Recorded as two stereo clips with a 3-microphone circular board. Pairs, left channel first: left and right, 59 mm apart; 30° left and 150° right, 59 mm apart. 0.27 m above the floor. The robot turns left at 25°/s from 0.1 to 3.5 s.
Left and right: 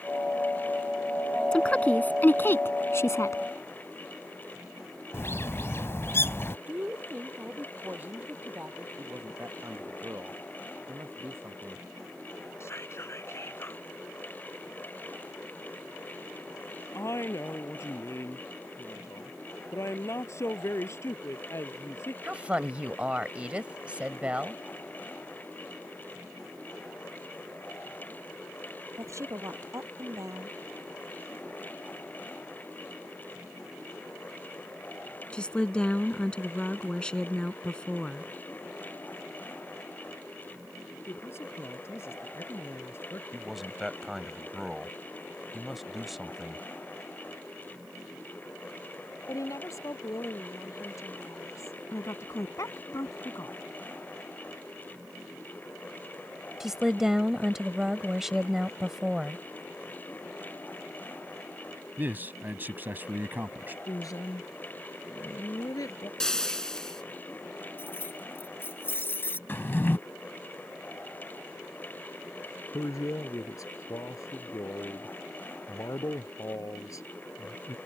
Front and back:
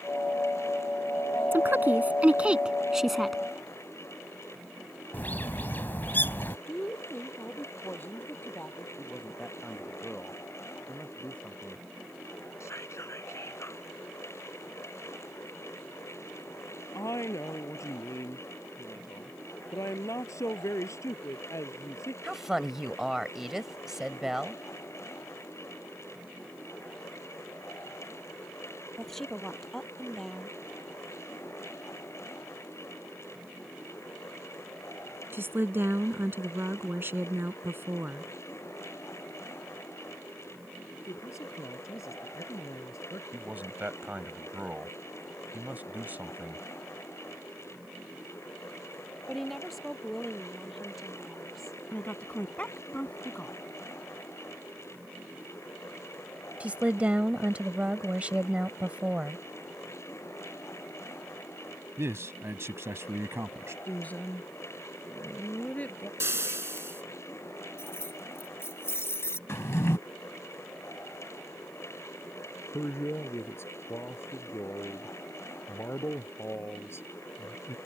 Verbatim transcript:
Some cookies and a cake, she said. Do you think I'll be poisoned with tobacco? She wasn't that kind of a girl. There must be something. I know what you mean, but I am not so very stupid as you think. How funny you are, Edith, said Belle. Bathsheba walked up and down. She slid down onto the rug where she had knelt before. The Apostle Paul tells us that every man must work. He wasn't that kind of a girl. He must do something. But he never spoke willingly on hunting matters. And I got the coin back both to go. She slid down onto the rug where she had knelt before. This I had successfully accomplished. Susan. Persia with its cloth of gold, marble halls,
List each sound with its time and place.
1.5 s a woman speaking: 165° left; by 3.4 s 120° left
5.1 s a bird: 70° left
6.7 s a woman speaking: 25° right
9.0 s a man speaking: 40° right
12.6 s whispering: 55° left
16.9 s a woman speaking: 55° left
22.2 s a woman speaking: 80° right
29.0 s a woman speaking: 55° right
35.3 s a woman speaking: 165° left
41.1 s a man speaking: 50° left
43.3 s a man speaking: 170° right
49.3 s a woman speaking: 120° left
51.9 s a woman speaking: 90° left
56.6 s a woman speaking: 160° right
62.0 s a man speaking: 135° right
63.9 s a woman speaking: 90° left
66.2 s frying: 170° left
67.8 s keys jangling: 55° left
69.5 s a drawer: 50° left
72.7 s a man speaking: 70° left